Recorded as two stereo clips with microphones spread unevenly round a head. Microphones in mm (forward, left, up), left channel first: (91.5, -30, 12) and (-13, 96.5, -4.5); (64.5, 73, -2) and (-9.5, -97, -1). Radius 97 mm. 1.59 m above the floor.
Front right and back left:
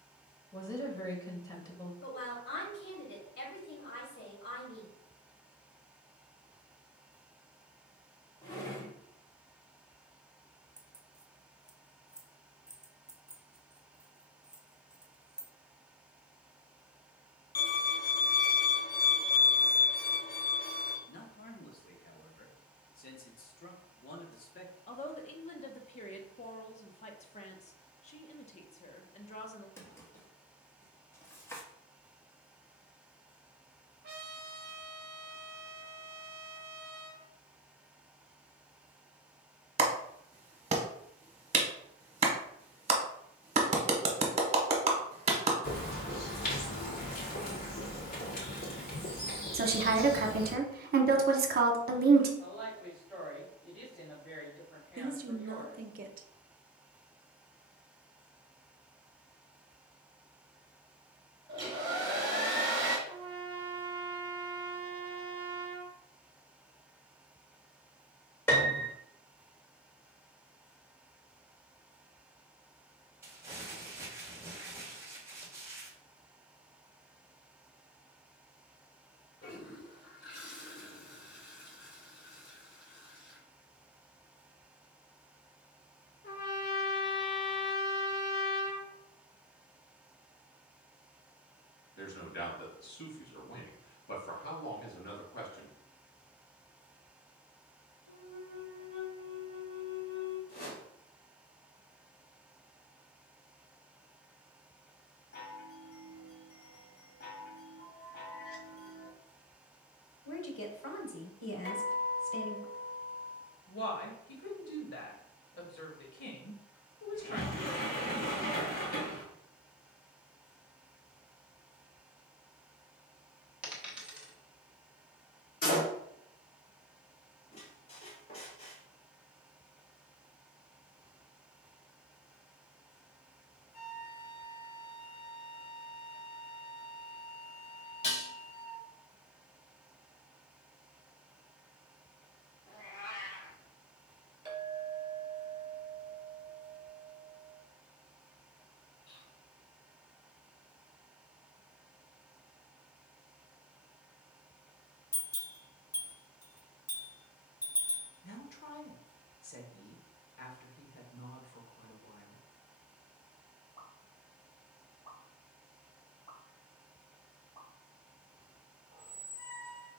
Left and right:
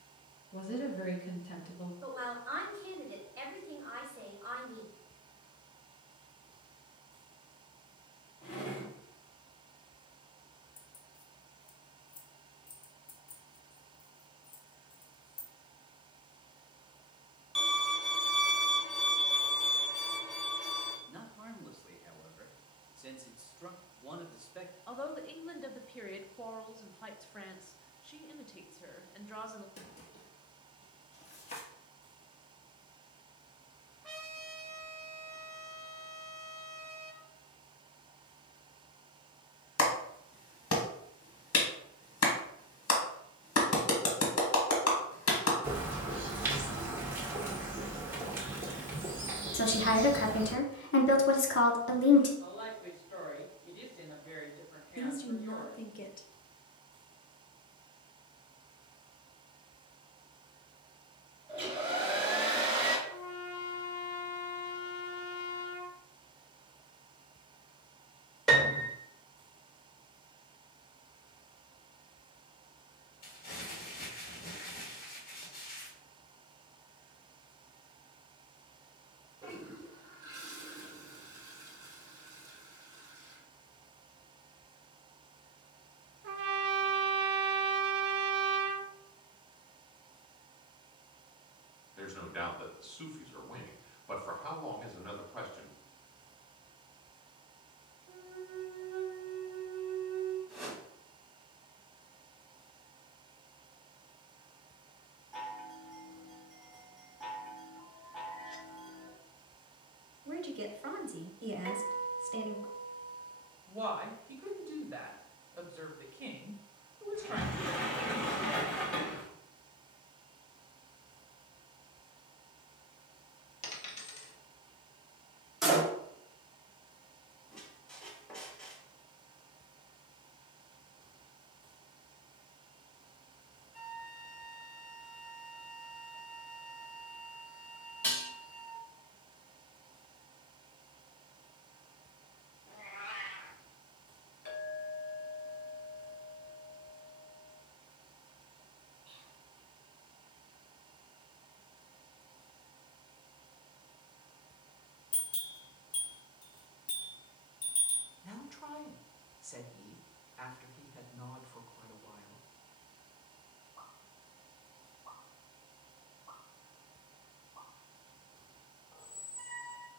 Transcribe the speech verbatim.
Was it a very contemptible? But while I'm candidate, everything I say, I mean. Not harmlessly, however, since it struck one of the spec- Although the England of the period quarrels and fights France, she imitates her and draws on the... So she hired a carpenter and built what is called a lean-to. A likely story. It is in a very different house. Please do not think it. There's no doubt that the Sufis are winning, but for how long is another question. Where'd you get Franzi? He asked, standing. Why, he couldn't do that, observed the king, who was trying to get said he, after he had gnawed for quite a while.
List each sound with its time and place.
0.5 s a woman speaking: 20° left, 1.9 m
2.0 s a woman speaking: 40° right, 2.5 m
8.4 s a drawer: 15° left, 2.5 m
10.8 s keys jangling: 40° left, 0.9 m
17.6 s a violin: 25° right, 0.8 m
21.1 s a man speaking: 30° right, 1.2 m
24.9 s a woman speaking: 20° right, 0.8 m
29.8 s a drawer: 20° left, 1.4 m
34.0 s a trumpet: 155° left, 0.8 m
39.8 s a clap: 80° left, 1.3 m
45.6 s a bird: 40° right, 2.0 m
49.5 s a woman speaking: 100° left, 1.0 m
52.4 s a woman speaking: 40° left, 2 m
55.0 s a woman speaking: 105° left, 0.8 m
61.5 s a hair dryer: 165° right, 1.4 m
63.1 s a trumpet: 70° left, 0.8 m
68.5 s a piano: 20° right, 1.3 m
73.2 s crumpling: 55° left, 1.7 m
79.4 s a toilet flushing: 40° right, 2 m
86.2 s a trumpet: 90° right, 0.8 m
92.0 s a man speaking: 30° right, 2.5 m
98.1 s a flute: 50° right, 2.5 m
100.5 s a whoosh: 20° right, 3 m
105.3 s a chime: 25° right, 1.7 m
110.2 s a woman speaking: 80° right, 1.1 m
111.7 s a guitar: 30° right, 3 m
113.7 s a woman speaking: 35° right, 1.6 m
117.1 s a sliding door: 20° right, 1.9 m
123.6 s a dropped coin: 45° left, 1.1 m
125.6 s a door slam: 25° right, 2 m
127.5 s a squeak: 20° right, 1.2 m
133.7 s a flute: 25° right, 1.1 m
138.0 s dishes clattering: 10° right, 1.2 m
142.7 s a cat meowing: 15° left, 2.5 m
144.4 s a clink: 60° left, 2.5 m
149.1 s whispering: 55° right, 2 m
155.1 s a bell: 20° left, 2.5 m
158.2 s a woman speaking: 25° right, 1.2 m
163.8 s a pop: 10° left, 2.5 m
168.9 s a squeak: 155° left, 0.9 m